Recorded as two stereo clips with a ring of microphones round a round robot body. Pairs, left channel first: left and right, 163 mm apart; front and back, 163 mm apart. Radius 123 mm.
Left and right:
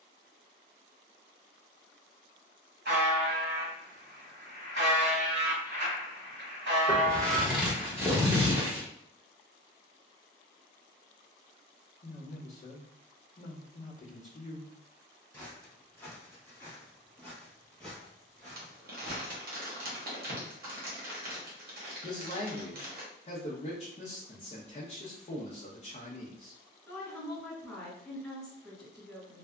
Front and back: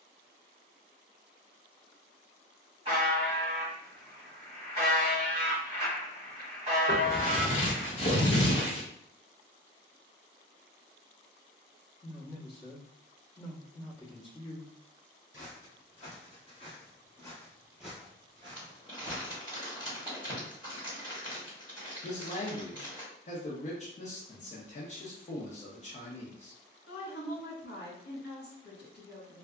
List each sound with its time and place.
2.9 s a buzzer: 110° right, 1.3 m
6.9 s footsteps: 15° left, 1.4 m; by 8.8 s 75° right, 1.1 m
12.0 s a man speaking: 65° left, 1.0 m
15.3 s footsteps: 20° left, 1.6 m; by 19.4 s 170° right, 1.3 m
18.5 s crumpling: 70° right, 1.1 m
22.0 s a man speaking: 40° left, 0.8 m
26.9 s a woman speaking: straight ahead, 1.5 m